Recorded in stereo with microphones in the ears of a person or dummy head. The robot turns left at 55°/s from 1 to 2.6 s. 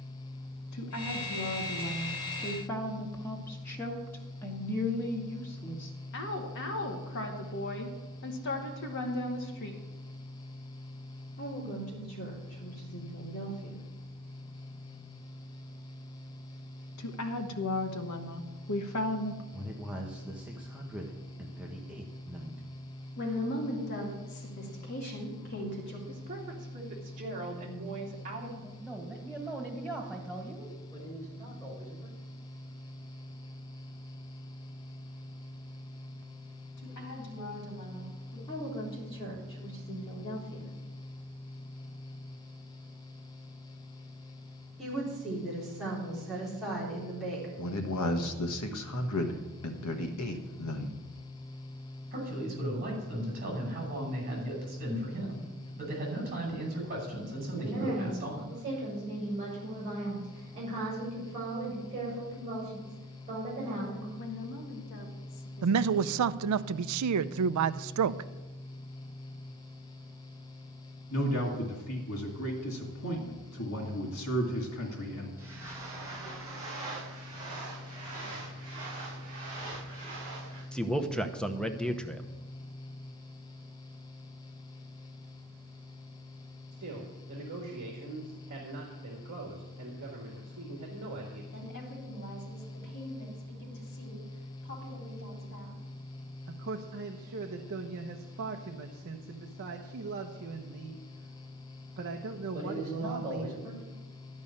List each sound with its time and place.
0.7 s a woman speaking: 100° left, 1.3 m; by 6.0 s 10° left, 1.3 m
6.1 s a woman speaking: 60° left (ahead or behind), 1.7 m
11.4 s a woman speaking: 50° left (ahead or behind), 3 m
17.0 s a woman speaking: 90° left, 1.2 m
19.5 s a man speaking: 5° right (ahead or behind), 1.1 m
23.2 s a woman speaking: 55° left (ahead or behind), 2 m
26.1 s a woman speaking: 35° right (ahead or behind), 2.5 m
28.6 s a woman speaking: centre (ahead or behind), 1.7 m
30.9 s a man speaking: 15° left (ahead or behind), 5 m
36.8 s a woman speaking: 75° left (ahead or behind), 4 m
38.5 s a woman speaking: 20° left (ahead or behind), 4 m
44.8 s a woman speaking: centre (ahead or behind), 3.5 m
47.6 s a man speaking: 85° left, 1.4 m
52.1 s a man speaking: 35° right (ahead or behind), 6 m
57.6 s a woman speaking: 25° right (ahead or behind), 7 m
64.2 s a woman speaking: 60° left (ahead or behind), 2 m
65.6 s a man speaking: 85° right, 0.5 m
71.1 s a man speaking: 80° left, 2.5 m
75.4 s footsteps: 15° right (ahead or behind), 2.5 m; by 80.6 s 25° right (ahead or behind), 6 m
80.7 s a man speaking: centre (ahead or behind), 0.8 m
86.7 s a man speaking: 55° right (ahead or behind), 1.8 m
91.5 s a woman speaking: 65° left (ahead or behind), 4 m
96.5 s a man speaking: 55° right (ahead or behind), 0.9 m
102.5 s a man speaking: 10° right (ahead or behind), 6 m